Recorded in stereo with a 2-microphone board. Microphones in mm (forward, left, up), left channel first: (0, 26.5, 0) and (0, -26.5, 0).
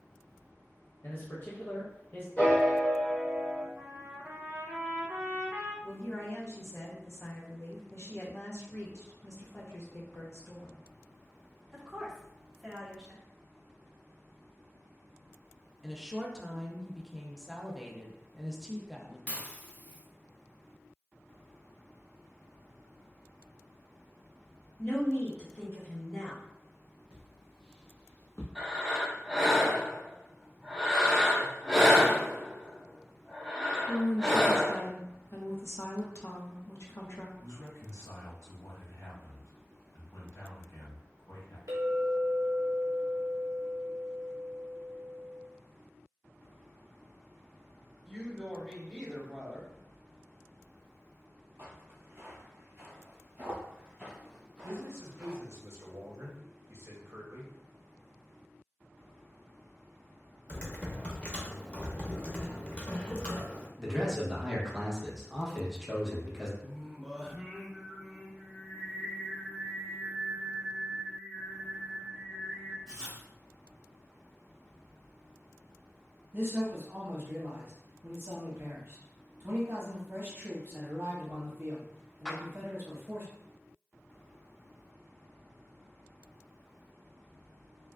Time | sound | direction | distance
1.0 | a man speaking | 40° left (ahead or behind) | 0.8 m
2.4 | a piano | 20° left (ahead or behind) | 1.0 m
3.8 | a trumpet | 45° right (ahead or behind) | 1.2 m
5.8 | a woman speaking | 60° left (ahead or behind) | 0.9 m
11.7 | a woman speaking | 5° right (ahead or behind) | 1.0 m
15.8 | a woman speaking | 5° right (ahead or behind) | 0.6 m
19.3 | dishes clattering | 25° left (ahead or behind) | 0.5 m
24.8 | a woman speaking | 40° left (ahead or behind) | 0.9 m
27.1 | footsteps | 20° right (ahead or behind) | 1.5 m
28.6 | breathing | 5° right (ahead or behind) | 1.2 m
33.9 | a woman speaking | 50° left (ahead or behind) | 0.6 m
37.4 | a man speaking | 75° left (ahead or behind) | 1.1 m
41.7 | a clink | 80° right | 0.7 m
48.0 | a woman speaking | centre (ahead or behind) | 1.6 m
51.6 | footsteps | 40° right (ahead or behind) | 1.3 m
54.6 | a man speaking | 55° right (ahead or behind) | 0.8 m
60.5 | typing on a keyboard | 25° left (ahead or behind) | 0.6 m
63.8 | a man speaking | centre (ahead or behind) | 0.8 m
66.6 | singing | centre (ahead or behind) | 0.8 m
72.9 | writing | 10° right (ahead or behind) | 1.4 m
76.3 | a man speaking | 45° right (ahead or behind) | 1.0 m
82.2 | a clap | 15° left (ahead or behind) | 1.6 m